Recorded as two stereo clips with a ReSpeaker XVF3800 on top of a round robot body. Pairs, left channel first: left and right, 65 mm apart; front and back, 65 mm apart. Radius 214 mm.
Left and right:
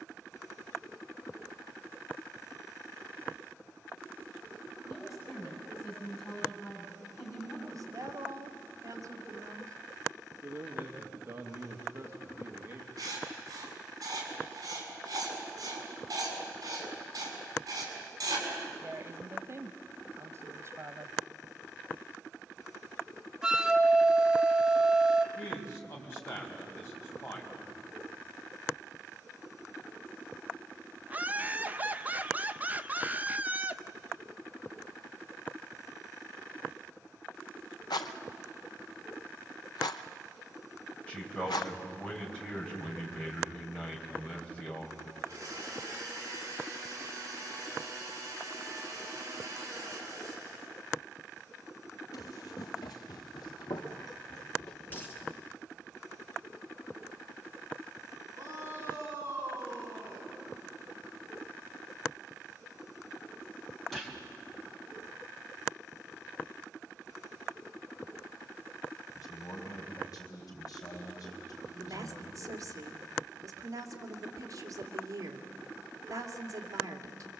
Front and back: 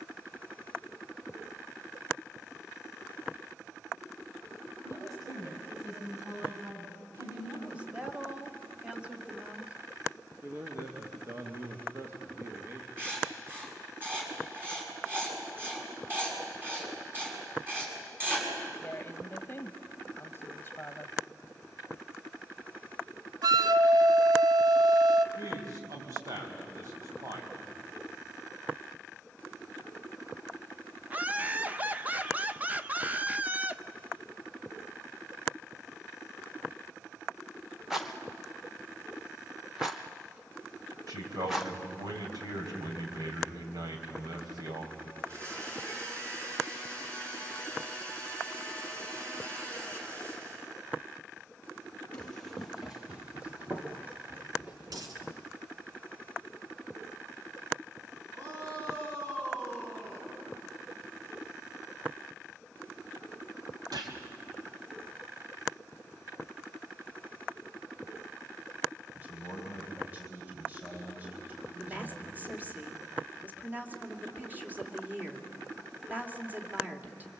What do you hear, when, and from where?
4.8 s a woman speaking: 145° left, 6.5 m
7.7 s a woman speaking: 110° right, 2 m
10.4 s a man speaking: 135° right, 2 m
13.0 s writing: 120° right, 6 m
18.8 s a woman speaking: 60° right, 1.5 m
23.4 s a flute: 170° right, 0.7 m
25.4 s a man speaking: 150° left, 5 m
31.1 s laughter: 135° right, 1.2 m
37.9 s a rattle: 95° left, 0.8 m
41.1 s a man speaking: 165° left, 4.5 m
45.2 s a blender: 135° right, 5 m
52.1 s running footsteps: 70° left, 0.9 m; by 55.4 s 120° left, 3.5 m
54.9 s a dropped coin: 155° left, 1.8 m
58.3 s a shout: 140° right, 8.5 m
63.9 s a gunshot: straight behind, 2.5 m
69.2 s a man speaking: 120° left, 3.5 m
71.8 s a woman speaking: 120° right, 3 m